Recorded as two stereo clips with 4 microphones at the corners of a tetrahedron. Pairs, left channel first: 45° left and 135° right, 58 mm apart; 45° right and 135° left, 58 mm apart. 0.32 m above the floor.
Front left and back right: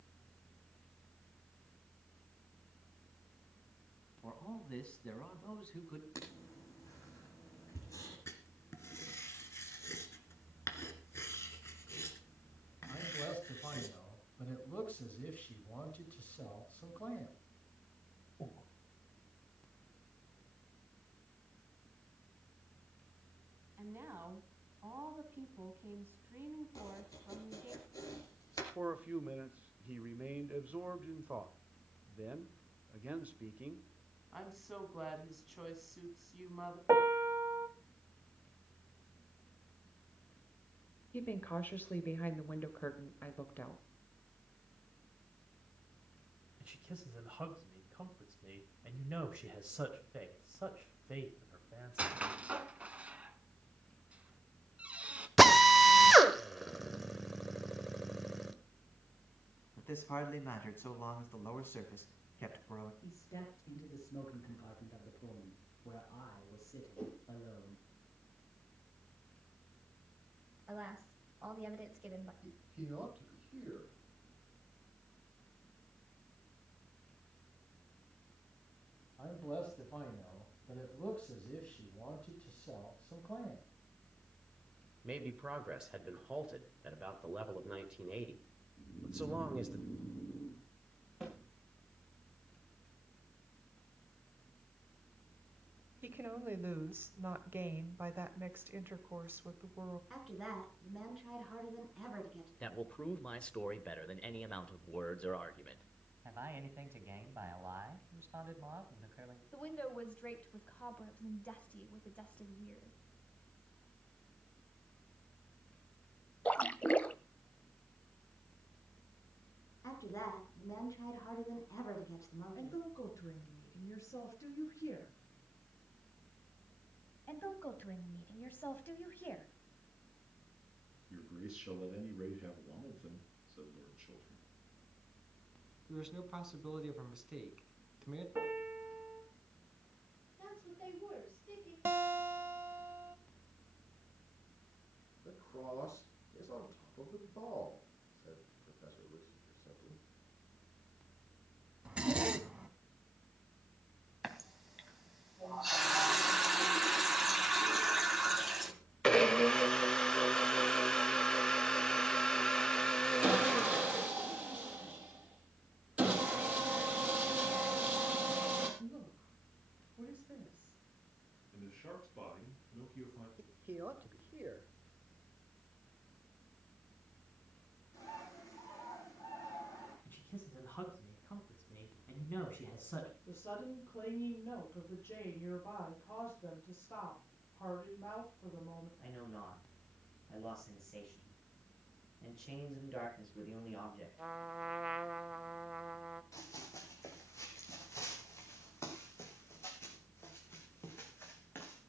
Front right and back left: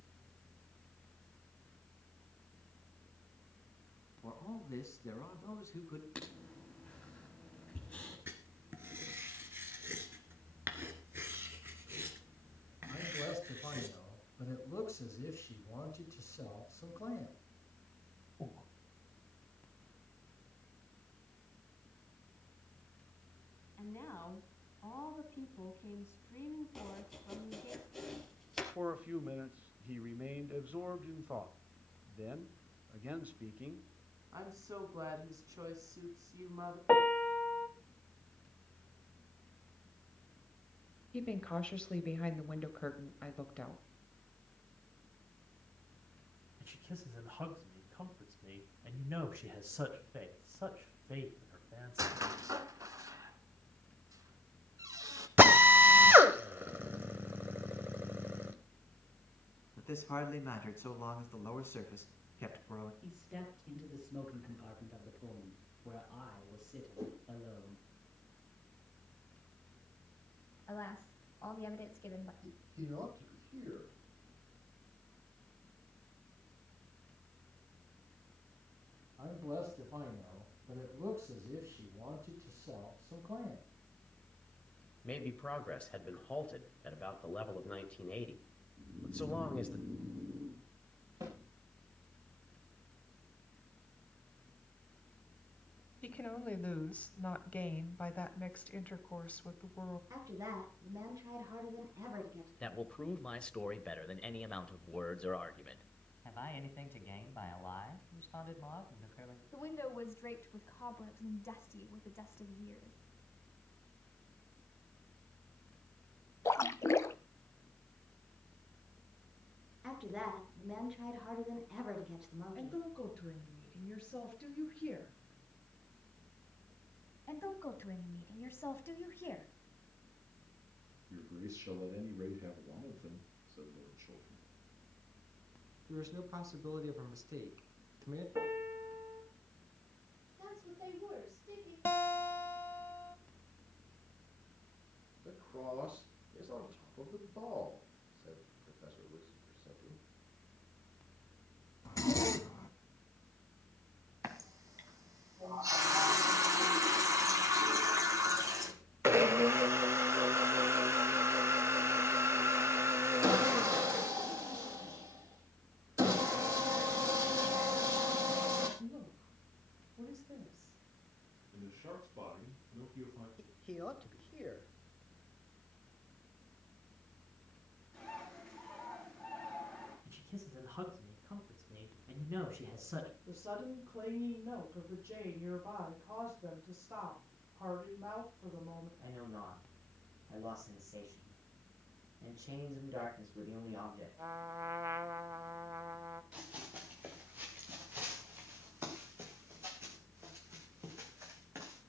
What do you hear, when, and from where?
4.2 s a man speaking: 20° right, 2.5 m
6.2 s writing: 25° left, 7 m
8.3 s writing: 85° left, 1.8 m
12.9 s a man speaking: 15° right, 4 m
18.4 s breathing: 45° left, 1.4 m
23.8 s a woman speaking: 85° right, 2.5 m
26.8 s chopping: 40° left, 2.5 m
28.8 s a man speaking: straight behind, 1.1 m
34.3 s a woman speaking: 135° left, 3 m
36.9 s a piano: 100° right, 0.9 m
41.1 s a woman speaking: 15° left, 1.1 m
46.6 s a man speaking: 160° left, 2 m
52.0 s a squeak: 160° left, 0.8 m
55.4 s a drill: 140° left, 1.2 m
59.8 s a man speaking: straight ahead, 3 m
63.0 s a man speaking: 50° left, 7 m
67.0 s a whoosh: 115° left, 5 m
70.7 s a woman speaking: 60° right, 2 m
72.4 s a man speaking: 155° left, 9.5 m
79.2 s a man speaking: 110° left, 2.5 m
85.0 s a man speaking: 80° right, 1.5 m
88.8 s snoring: 100° left, 3 m
91.2 s a thud: 135° left, 8 m
96.0 s a woman speaking: 100° right, 1.4 m
100.1 s a woman speaking: 140° left, 5 m
102.6 s a man speaking: 5° left, 1.2 m
106.2 s a man speaking: 90° right, 2.5 m
109.5 s a woman speaking: 15° right, 2.5 m
116.5 s a splash: 20° right, 0.6 m
119.8 s a woman speaking: 55° left, 5 m
122.5 s a woman speaking: 30° left, 5.5 m
127.3 s a woman speaking: 5° right, 2 m
131.1 s a man speaking: 150° left, 6 m
135.9 s a man speaking: 145° left, 2.5 m
138.3 s a piano: 165° left, 3.5 m
140.4 s a woman speaking: 110° left, 8.5 m
141.8 s a guitar: 90° right, 0.7 m
145.2 s a man speaking: 70° left, 4.5 m
151.8 s a zipper: 65° right, 1.1 m
154.2 s a running tap: 140° left, 1.8 m
159.0 s a blender: 120° left, 0.5 m
163.2 s sawing: 160° left, 4 m
168.8 s a woman speaking: 160° left, 6 m
171.5 s a man speaking: 125° left, 6.5 m
173.4 s a man speaking: 115° right, 1.1 m
177.9 s a bird: 35° left, 8 m
180.1 s a man speaking: 95° left, 3.5 m
183.3 s a woman speaking: 95° left, 8.5 m
189.0 s a man speaking: 130° left, 9 m
194.2 s a trumpet: 155° left, 0.7 m
196.3 s running footsteps: 70° left, 4.5 m; by 201.8 s 95° left, 6.5 m